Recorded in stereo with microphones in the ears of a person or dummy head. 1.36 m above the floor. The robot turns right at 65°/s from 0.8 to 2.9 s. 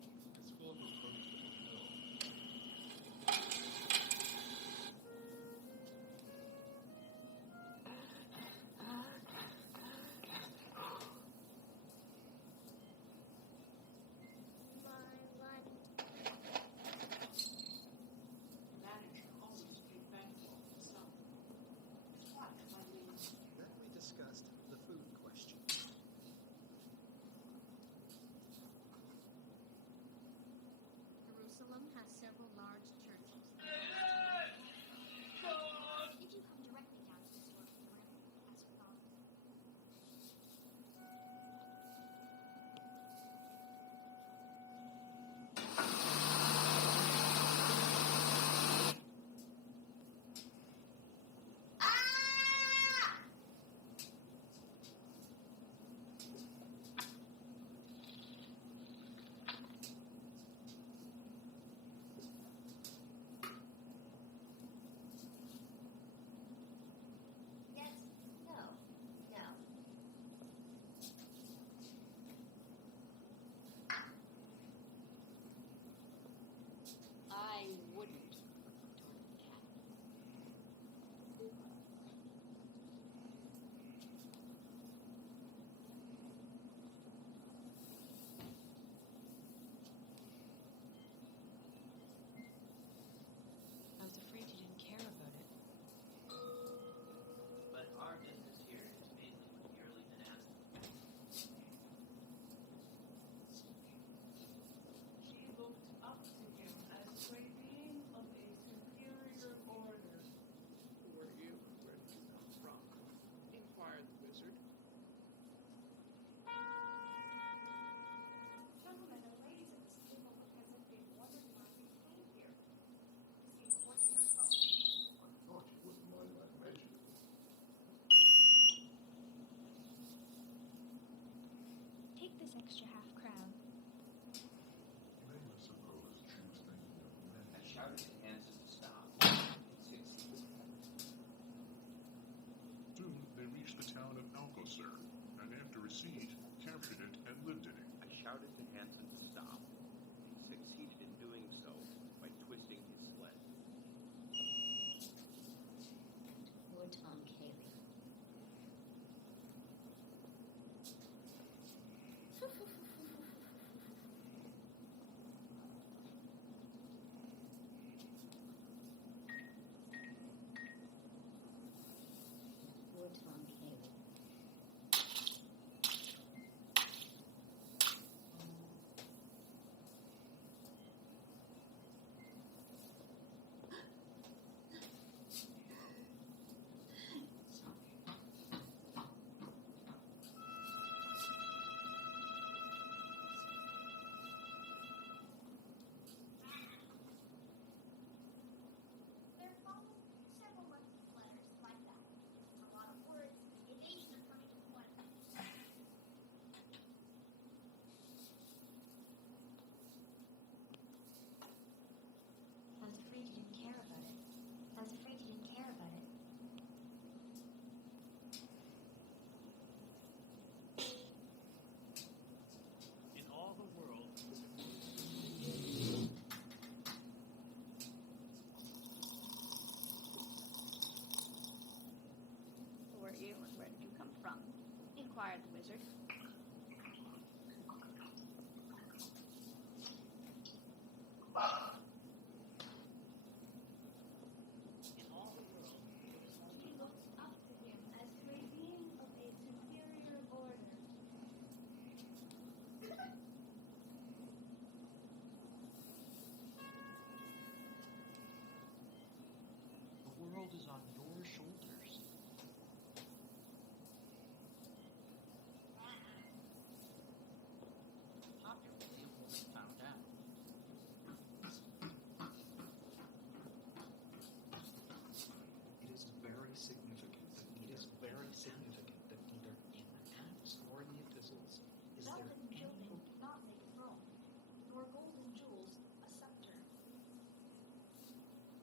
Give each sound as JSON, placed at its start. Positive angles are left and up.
{"t": 0.3, "sound": "a man speaking", "azimuth_deg": -70, "distance_m": 1.7}
{"t": 2.2, "sound": "a dropped coin", "azimuth_deg": -115, "distance_m": 0.8}
{"t": 5.0, "sound": "a flute", "side_deg": 80, "distance_m": 5.5}
{"t": 7.8, "sound": "breathing", "side_deg": 10, "distance_m": 1.0}
{"t": 14.7, "sound": "singing", "side_deg": 40, "distance_m": 0.5}
{"t": 16.0, "sound": "a rattle", "side_deg": -35, "distance_m": 0.5}
{"t": 17.4, "sound": "a dropped coin", "side_deg": -40, "distance_m": 0.9}
{"t": 18.7, "sound": "a woman speaking", "side_deg": 60, "distance_m": 4.5}
{"t": 23.5, "sound": "a man speaking", "side_deg": -75, "distance_m": 0.9}
{"t": 25.7, "sound": "a splash", "side_deg": 55, "distance_m": 2.0}
{"t": 31.3, "sound": "a woman speaking", "side_deg": -60, "distance_m": 0.6}
{"t": 33.6, "sound": "singing", "side_deg": 75, "distance_m": 2.5}
{"t": 36.2, "sound": "a woman speaking", "side_deg": 90, "distance_m": 1.5}
{"t": 40.9, "sound": "a flute", "side_deg": 80, "distance_m": 3.0}
{"t": 45.6, "sound": "a hair dryer", "side_deg": 70, "distance_m": 0.6}
{"t": 51.8, "sound": "a scream", "side_deg": 70, "distance_m": 2.5}
{"t": 57.0, "sound": "keys jangling", "side_deg": 35, "distance_m": 1.2}
{"t": 63.4, "sound": "tapping", "side_deg": 20, "distance_m": 1.9}
{"t": 67.7, "sound": "a woman speaking", "side_deg": 50, "distance_m": 3.0}
{"t": 73.9, "sound": "a clap", "side_deg": 50, "distance_m": 4.0}
{"t": 77.3, "sound": "a woman speaking", "side_deg": 30, "distance_m": 1.5}
{"t": 81.4, "sound": "a cowbell", "side_deg": 55, "distance_m": 1.9}
{"t": 88.4, "sound": "a cupboard door", "side_deg": 55, "distance_m": 3.5}
{"t": 94.0, "sound": "a woman speaking", "side_deg": 60, "distance_m": 1.0}
{"t": 96.3, "sound": "a clink", "side_deg": 75, "distance_m": 4.5}
{"t": 97.7, "sound": "a man speaking", "side_deg": 70, "distance_m": 5.0}
{"t": 100.7, "sound": "a cupboard door", "side_deg": 70, "distance_m": 4.5}
{"t": 105.2, "sound": "a woman speaking", "side_deg": 75, "distance_m": 4.0}
{"t": 111.0, "sound": "a woman speaking", "side_deg": -45, "distance_m": 0.6}
{"t": 116.5, "sound": "a trumpet", "side_deg": 60, "distance_m": 3.0}
{"t": 118.7, "sound": "a woman speaking", "side_deg": 85, "distance_m": 6.0}
{"t": 123.7, "sound": "a bird", "side_deg": 70, "distance_m": 0.6}
{"t": 125.2, "sound": "a man speaking", "side_deg": 85, "distance_m": 1.8}
{"t": 128.1, "sound": "an alarm", "side_deg": 25, "distance_m": 1.2}
{"t": 132.2, "sound": "a woman speaking", "side_deg": 60, "distance_m": 0.8}
{"t": 135.2, "sound": "a man speaking", "side_deg": 80, "distance_m": 5.5}
{"t": 137.5, "sound": "a man speaking", "side_deg": 60, "distance_m": 3.5}
{"t": 139.2, "sound": "a door slam", "side_deg": 55, "distance_m": 1.0}
{"t": 143.0, "sound": "a man speaking", "side_deg": 60, "distance_m": 1.1}
{"t": 148.0, "sound": "a man speaking", "side_deg": -10, "distance_m": 0.7}
{"t": 154.3, "sound": "an alarm", "side_deg": 50, "distance_m": 3.5}
{"t": 156.4, "sound": "a woman speaking", "side_deg": 55, "distance_m": 1.8}
{"t": 162.4, "sound": "laughter", "side_deg": 30, "distance_m": 1.8}
{"t": 169.3, "sound": "a microwave", "side_deg": 5, "distance_m": 1.4}
{"t": 172.6, "sound": "a woman speaking", "side_deg": 35, "distance_m": 1.1}
{"t": 174.9, "sound": "a splash", "side_deg": -25, "distance_m": 0.7}
{"t": 178.3, "sound": "a piano", "side_deg": 75, "distance_m": 6.0}
{"t": 183.7, "sound": "a gasp", "side_deg": -60, "distance_m": 1.3}
{"t": 187.6, "sound": "running footsteps", "side_deg": 65, "distance_m": 4.0}
{"t": 190.4, "sound": "a violin", "side_deg": 65, "distance_m": 2.5}
{"t": 196.4, "sound": "a cat meowing", "side_deg": 60, "distance_m": 4.5}
{"t": 199.4, "sound": "a woman speaking", "side_deg": 70, "distance_m": 5.5}
{"t": 205.0, "sound": "a cupboard door", "side_deg": 50, "distance_m": 0.9}
{"t": 211.4, "sound": "chopping", "side_deg": 60, "distance_m": 4.0}
{"t": 212.8, "sound": "a woman speaking", "side_deg": 70, "distance_m": 2.0}
{"t": 214.8, "sound": "a woman speaking", "side_deg": 35, "distance_m": 2.0}
{"t": 220.8, "sound": "a snare drum", "side_deg": -30, "distance_m": 0.8}
{"t": 223.2, "sound": "a man speaking", "side_deg": 45, "distance_m": 0.8}
{"t": 224.6, "sound": "tape being pulled", "side_deg": 65, "distance_m": 4.0}
{"t": 226.2, "sound": "a zipper", "side_deg": 80, "distance_m": 5.0}
{"t": 228.6, "sound": "a pop", "side_deg": 20, "distance_m": 1.3}
{"t": 232.9, "sound": "a woman speaking", "side_deg": 0, "distance_m": 0.7}
{"t": 236.1, "sound": "a gasp", "side_deg": 80, "distance_m": 6.0}
{"t": 242.6, "sound": "a gunshot", "side_deg": 20, "distance_m": 0.8}
{"t": 245.0, "sound": "a man speaking", "side_deg": -35, "distance_m": 0.7}
{"t": 246.5, "sound": "a woman speaking", "side_deg": 55, "distance_m": 1.3}
{"t": 252.8, "sound": "a giggle", "side_deg": 45, "distance_m": 3.5}
{"t": 256.6, "sound": "a trumpet", "side_deg": 90, "distance_m": 3.5}
{"t": 260.0, "sound": "a man speaking", "side_deg": 5, "distance_m": 1.3}
{"t": 265.8, "sound": "a cat meowing", "side_deg": -25, "distance_m": 0.8}
{"t": 268.4, "sound": "a man speaking", "side_deg": -65, "distance_m": 0.8}
{"t": 271.0, "sound": "running footsteps", "side_deg": 70, "distance_m": 4.5}
{"t": 275.8, "sound": "a man speaking", "side_deg": 45, "distance_m": 2.5}
{"t": 277.6, "sound": "a man speaking", "side_deg": 35, "distance_m": 1.9}
{"t": 282.0, "sound": "a woman speaking", "side_deg": 80, "distance_m": 2.5}